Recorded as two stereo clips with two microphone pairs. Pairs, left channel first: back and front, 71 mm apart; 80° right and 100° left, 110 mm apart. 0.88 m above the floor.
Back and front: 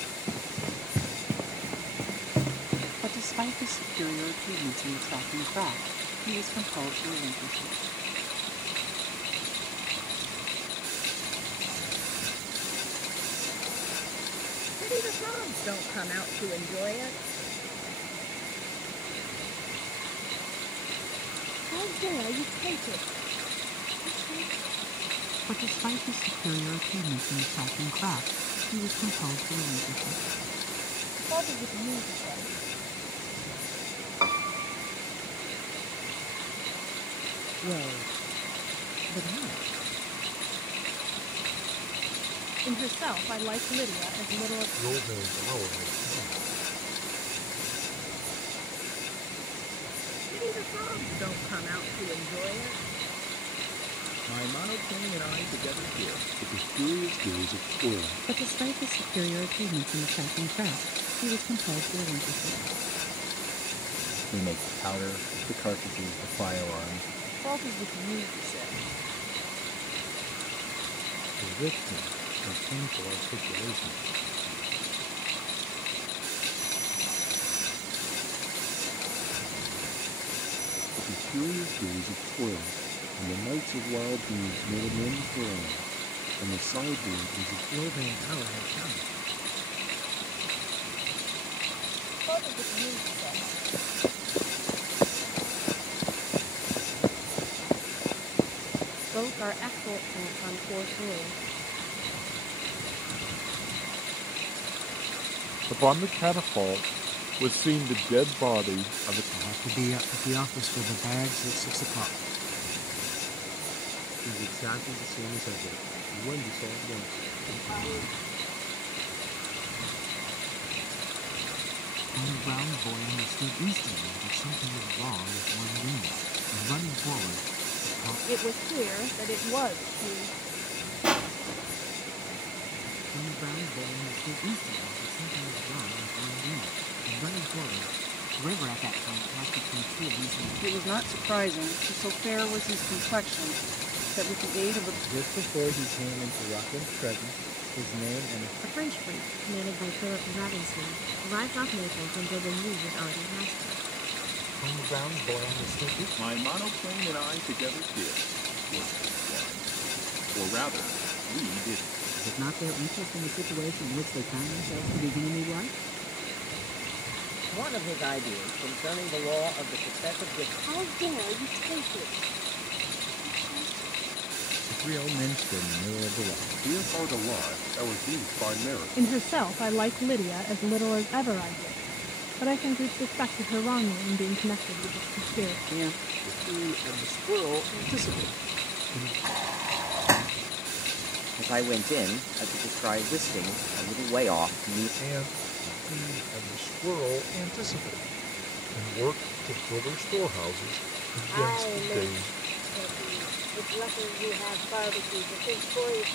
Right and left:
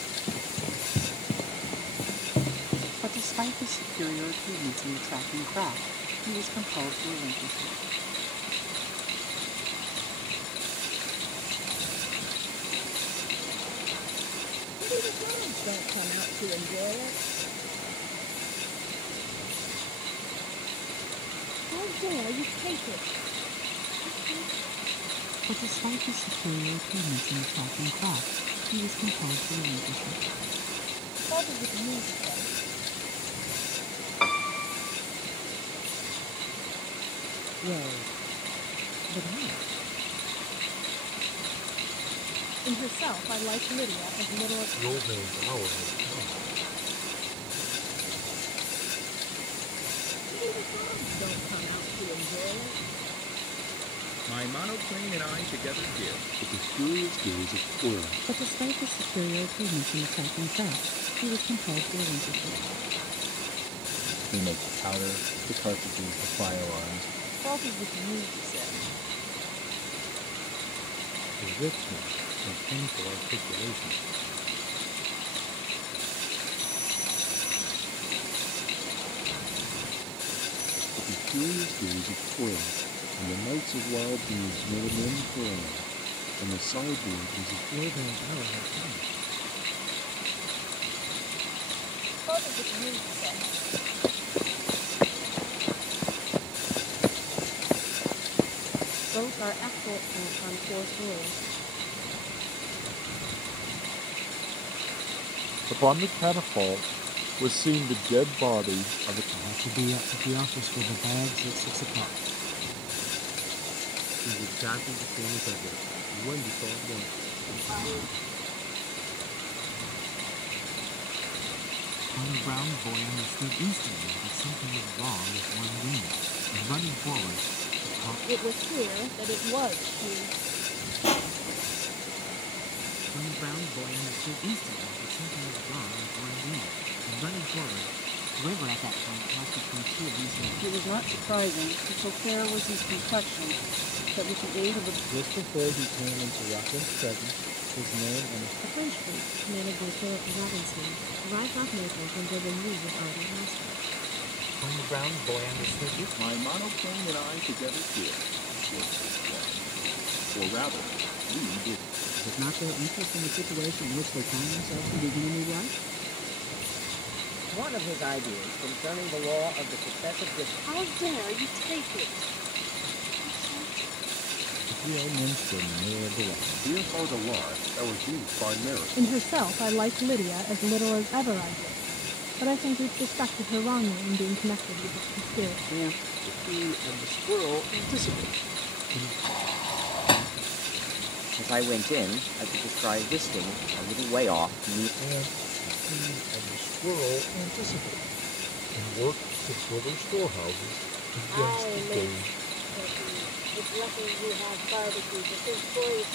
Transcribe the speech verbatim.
But despite his superior achievements in the tracking craft, he was compelled to relinquish it. Maybe the dogs don't come out to enjoy it. How dare you take it? But despite his superior achievements in the tracking craft, he was compelled to relinquish it. What does it mean to say? Well, but how? In herself, I like Lydia as little as... The old man's hour has come. Maybe the dogs don't come out to enjoy it. My monoplane and I together here. With the furious gaze of toil. But despite his superior achievements in the tracking craft, he was compelled to relinquish it. We make the powder, the cartridges, the firearms. Fault is with you, he said. The richness and painful articulation. But the furious days of toil, and the nights of wild deeds made amends for all, and the sideboard was as loving hour had come. Fault is with you, he said. Both are excellent points on force rules. Upon the catafalque was seen the dead body of a... I have to be at the office for the bags at six o'clock. It was exactly the same as ever. When you saw it once. On a brown boy understood instantly that something was wrong with one wing, and running forward, it was clear that it was she. When the brown boy understood instantly that something was wrong with one wing, and running forward, the river at that point passed between two of these men. It was not surprising, for so fair was his complexion, that with the aid of a... Just before he came into Rockland's presence, his name and his... A Frenchman, commanded by Philip Robinson, arrived off Naples and did the news with Arthur Master. When the brown boy understood it. My monoplane and I together here was one. Or rather, we did. Is it not their interest in the situation in which they found themselves to begin a new life? One of his ideas concerning the law of the successive distance. How dare you take it? The three old men stood in the middle of the law. Here are the laws that was used by merit. In herself, I liked Lydia as little as ever I did. But I think we've suspected her wrongly in being connected with this conspiracy. And the bee and the squirrel anticipate. As I went in, I could descry Wisting a little way off beneath. And the bee and the squirrel anticipate. And work to fill their storehouses against the day. It's lucky you have barbecue to think for you.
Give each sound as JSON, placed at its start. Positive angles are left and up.
{"t": 0.3, "sound": "running footsteps", "azimuth_deg": -65}
{"t": 3.0, "sound": "a woman speaking", "azimuth_deg": 40}
{"t": 14.8, "sound": "a woman speaking", "azimuth_deg": 100}
{"t": 21.7, "sound": "a woman speaking", "azimuth_deg": 130}
{"t": 25.5, "sound": "a woman speaking", "azimuth_deg": 105}
{"t": 31.2, "sound": "a woman speaking", "azimuth_deg": -45}
{"t": 34.2, "sound": "a piano", "azimuth_deg": 5}
{"t": 37.6, "sound": "a woman speaking", "azimuth_deg": 130}
{"t": 42.6, "sound": "a woman speaking", "azimuth_deg": -65}
{"t": 44.8, "sound": "a man speaking", "azimuth_deg": 5}
{"t": 50.3, "sound": "a woman speaking", "azimuth_deg": -65}
{"t": 54.3, "sound": "a man speaking", "azimuth_deg": -175}
{"t": 56.4, "sound": "a man speaking", "azimuth_deg": -30}
{"t": 58.3, "sound": "a woman speaking", "azimuth_deg": 55}
{"t": 64.3, "sound": "a man speaking", "azimuth_deg": 125}
{"t": 67.3, "sound": "a woman speaking", "azimuth_deg": 40}
{"t": 71.4, "sound": "a man speaking", "azimuth_deg": -165}
{"t": 76.6, "sound": "a doorbell", "azimuth_deg": 140}
{"t": 81.0, "sound": "a man speaking", "azimuth_deg": -50}
{"t": 87.7, "sound": "a man speaking", "azimuth_deg": 115}
{"t": 92.2, "sound": "a woman speaking", "azimuth_deg": 180}
{"t": 93.7, "sound": "footsteps", "azimuth_deg": -155}
{"t": 99.1, "sound": "a woman speaking", "azimuth_deg": -90}
{"t": 105.7, "sound": "a man speaking", "azimuth_deg": 60}
{"t": 109.3, "sound": "a man speaking", "azimuth_deg": 90}
{"t": 114.2, "sound": "a man speaking", "azimuth_deg": -155}
{"t": 117.7, "sound": "a toilet flushing", "azimuth_deg": 155}
{"t": 122.2, "sound": "a man speaking", "azimuth_deg": -150}
{"t": 128.3, "sound": "a woman speaking", "azimuth_deg": 130}
{"t": 131.0, "sound": "crushing", "azimuth_deg": -80}
{"t": 133.1, "sound": "a man speaking", "azimuth_deg": 10}
{"t": 138.4, "sound": "a man speaking", "azimuth_deg": 50}
{"t": 140.6, "sound": "a woman speaking", "azimuth_deg": -100}
{"t": 145.1, "sound": "a man speaking", "azimuth_deg": 60}
{"t": 148.6, "sound": "a woman speaking", "azimuth_deg": 75}
{"t": 154.6, "sound": "a man speaking", "azimuth_deg": -150}
{"t": 156.2, "sound": "a man speaking", "azimuth_deg": -105}
{"t": 162.2, "sound": "a man speaking", "azimuth_deg": 50}
{"t": 167.5, "sound": "a man speaking", "azimuth_deg": 135}
{"t": 170.6, "sound": "a woman speaking", "azimuth_deg": 10}
{"t": 174.7, "sound": "a man speaking", "azimuth_deg": 105}
{"t": 176.6, "sound": "a man speaking", "azimuth_deg": 140}
{"t": 179.0, "sound": "a woman speaking", "azimuth_deg": 125}
{"t": 185.7, "sound": "a man speaking", "azimuth_deg": -35}
{"t": 189.2, "sound": "a sliding door", "azimuth_deg": -45}
{"t": 191.4, "sound": "a man speaking", "azimuth_deg": 40}
{"t": 195.0, "sound": "a man speaking", "azimuth_deg": -90}
{"t": 201.3, "sound": "a woman speaking", "azimuth_deg": 135}